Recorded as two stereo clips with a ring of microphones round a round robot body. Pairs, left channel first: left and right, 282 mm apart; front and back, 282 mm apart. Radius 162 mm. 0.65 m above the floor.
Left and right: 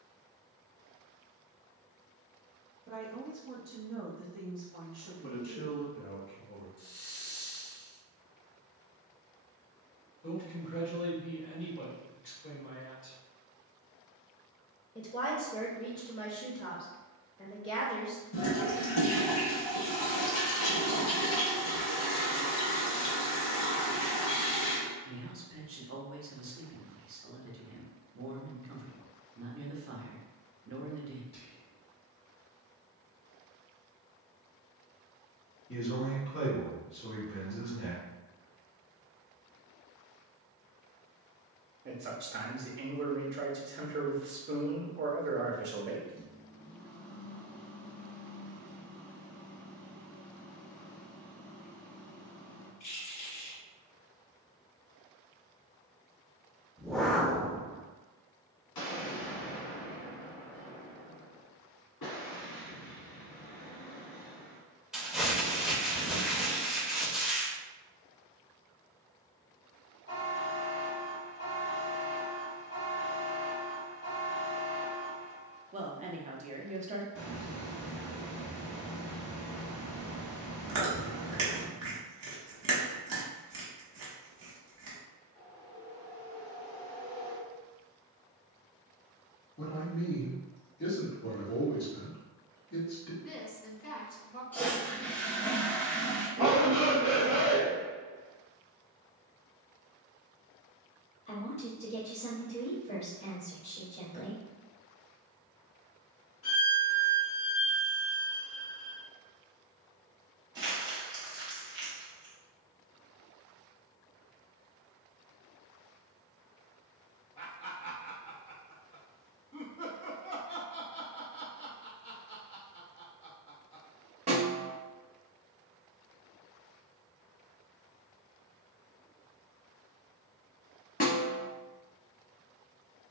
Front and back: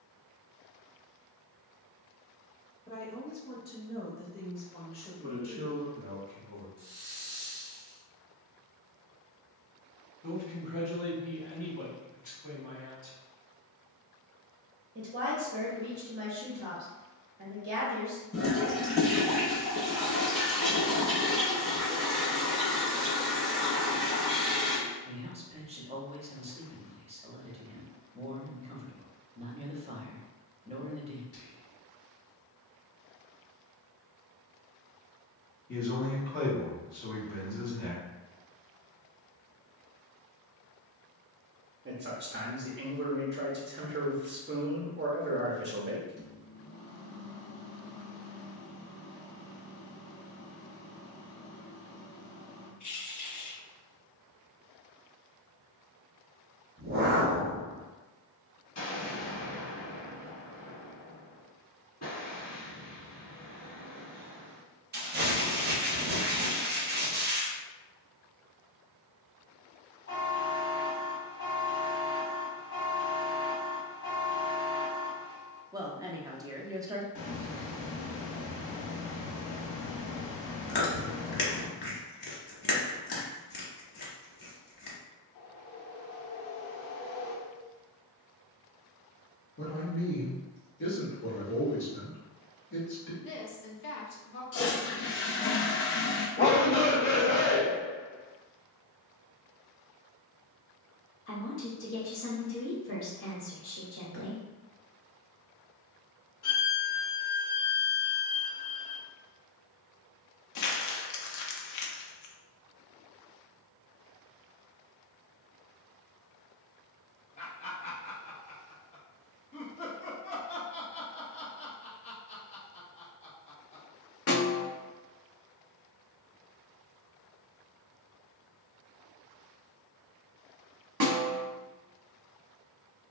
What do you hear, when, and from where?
2.9 s a woman speaking: 55° right, 1.1 m
5.2 s a man speaking: 125° left, 1.1 m
6.8 s a hiss: 105° left, 1.0 m
10.2 s a man speaking: 55° left, 1.7 m
14.9 s a woman speaking: 145° left, 0.8 m
18.3 s a toilet flushing: 75° left, 0.7 m
25.1 s a man speaking: 115° right, 0.9 m
31.3 s whispering: 25° left, 1.0 m
35.7 s a man speaking: 50° left, 1.7 m
41.9 s a man speaking: 135° right, 0.8 m
46.1 s a microwave: 20° left, 1.2 m
52.8 s keys jangling: 60° left, 1.1 m
56.8 s a whoosh: 175° left, 0.7 m
58.8 s an explosion: 65° left, 1.3 m
64.9 s crumpling: 175° right, 0.8 m
70.1 s a buzzer: 50° left, 1.7 m
75.7 s a woman speaking: 115° right, 0.6 m
77.2 s a hiss: 30° left, 1.1 m
80.7 s chewing: 55° right, 1.0 m
85.3 s a whoosh: 20° left, 0.6 m
89.6 s a man speaking: 40° left, 1.0 m
93.2 s a woman speaking: 35° left, 0.8 m
94.5 s a toilet flushing: 10° left, 0.5 m
96.4 s a shout: 35° right, 1.0 m
101.3 s a woman speaking: 30° left, 1.2 m
106.4 s a violin: 40° left, 0.9 m
110.5 s crumpling: 15° right, 0.6 m
117.4 s laughter: 40° left, 0.8 m
124.3 s a snare drum: 25° right, 1.1 m
131.0 s a snare drum: 150° left, 0.8 m